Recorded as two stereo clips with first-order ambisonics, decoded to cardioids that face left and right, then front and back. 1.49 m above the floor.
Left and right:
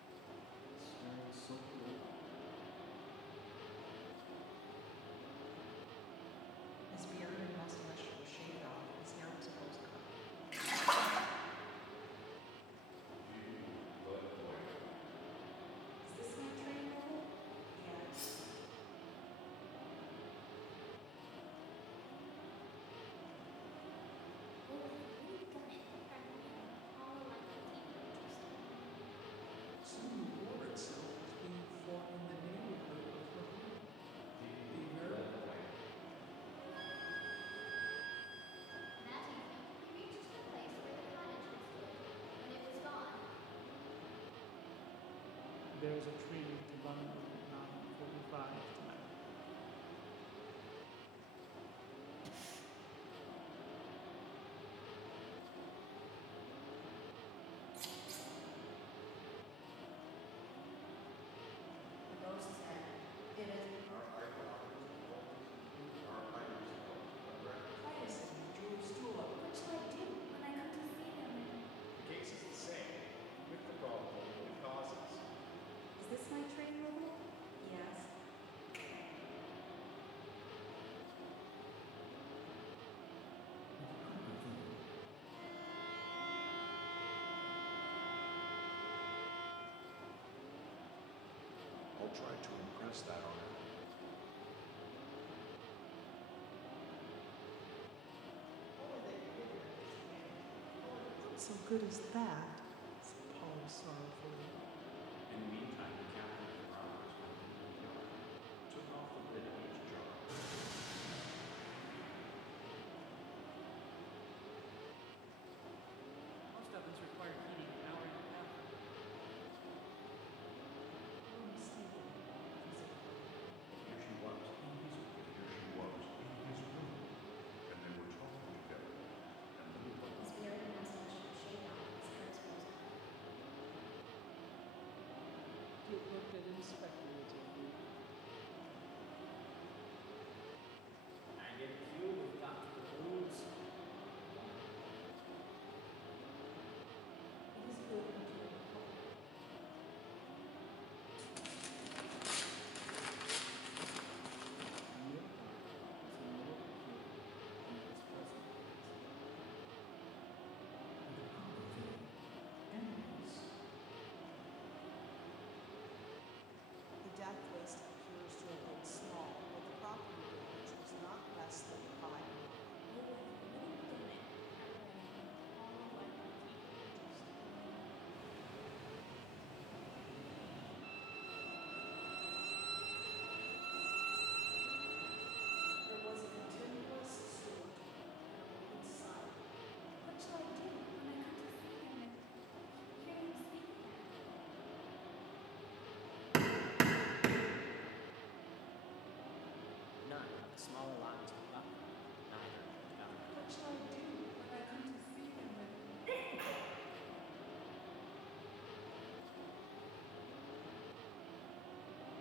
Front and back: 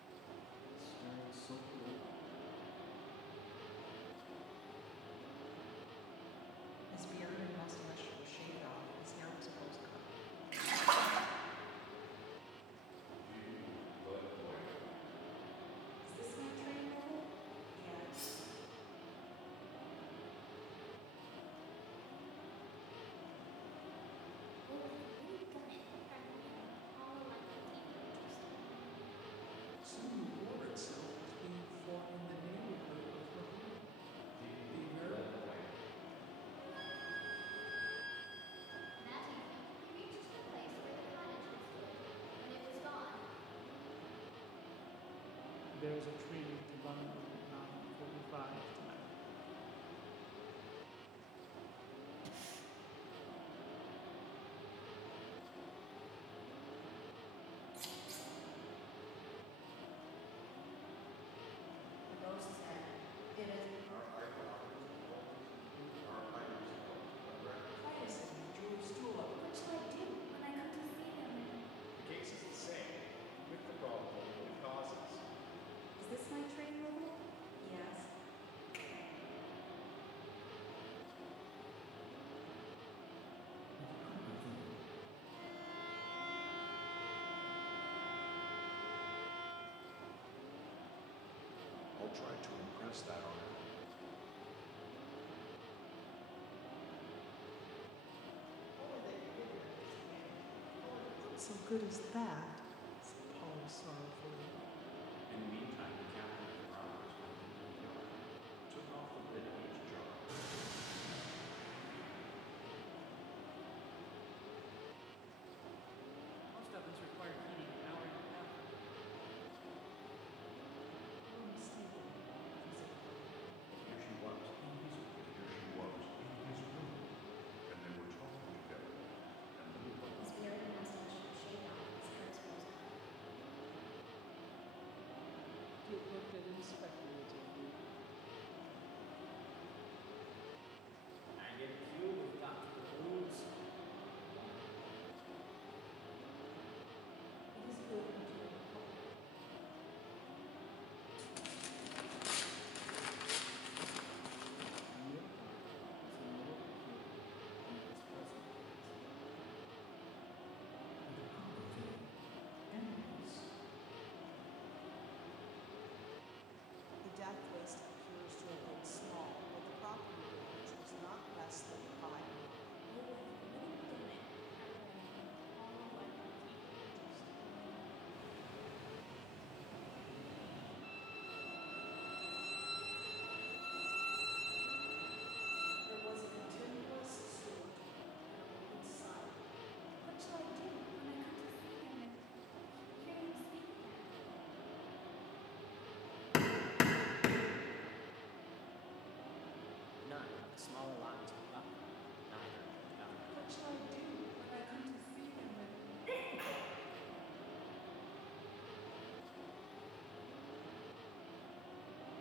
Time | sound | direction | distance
0.7 | a man speaking | 50° left | 0.7 m
6.9 | a woman speaking | 25° left | 1.2 m
10.5 | a splash | 175° left | 0.5 m
13.1 | a man speaking | 110° left | 3 m
16.0 | a woman speaking | 170° right | 3.5 m
18.1 | cutlery clinking | 90° left | 1.8 m
24.7 | a woman speaking | 175° left | 1.4 m
29.8 | a woman speaking | 170° right | 1.2 m
34.2 | a man speaking | 95° left | 1.9 m
36.6 | a flute | 165° right | 1.7 m
39.0 | a woman speaking | 150° left | 2.5 m
45.7 | a woman speaking | 120° right | 0.7 m
52.2 | breathing | 160° right | 0.5 m
57.7 | scissors | 130° right | 1.2 m
62.1 | a woman speaking | 30° left | 2.5 m
63.8 | a man speaking | 150° right | 2.5 m
67.8 | a woman speaking | 20° left | 2 m
69.4 | a woman speaking | 165° left | 1.7 m
72.0 | a man speaking | 50° left | 1.6 m
76.0 | a woman speaking | 110° right | 0.8 m
78.7 | a finger snap | 20° left | 2 m
83.8 | a man speaking | 135° left | 2.5 m
85.3 | a violin | 150° left | 2.5 m
91.9 | a man speaking | 115° right | 0.7 m
98.6 | a man speaking | 10° left | 1.8 m
101.2 | a woman speaking | 80° right | 0.6 m
105.3 | a man speaking | 125° left | 1.7 m
110.3 | an explosion | 160° left | 1.7 m
116.5 | a man speaking | 95° right | 0.9 m
121.3 | a woman speaking | straight behind | 1.5 m
123.7 | a man speaking | 45° left | 1.6 m
125.2 | a man speaking | 80° left | 1.6 m
130.2 | a woman speaking | 25° left | 1.6 m
135.8 | a woman speaking | 120° right | 0.5 m
141.4 | a man speaking | 170° right | 1.5 m
147.5 | a woman speaking | 80° left | 1.7 m
151.2 | tearing paper | 30° left | 0.5 m
154.9 | a man speaking | 60° right | 0.6 m
161.1 | a man speaking | 20° left | 2 m
167.0 | a woman speaking | 155° right | 0.6 m
172.9 | a woman speaking | 60° left | 1.1 m
178.1 | a bird | 160° left | 2.5 m
180.8 | a violin | 105° right | 0.9 m
185.8 | a woman speaking | straight behind | 3 m
190.0 | a woman speaking | 120° left | 1.7 m
196.3 | hammering | 50° right | 0.8 m
200.0 | a man speaking | 105° left | 0.7 m
203.3 | a woman speaking | 160° left | 1.5 m
206.1 | a sneeze | 115° right | 1.4 m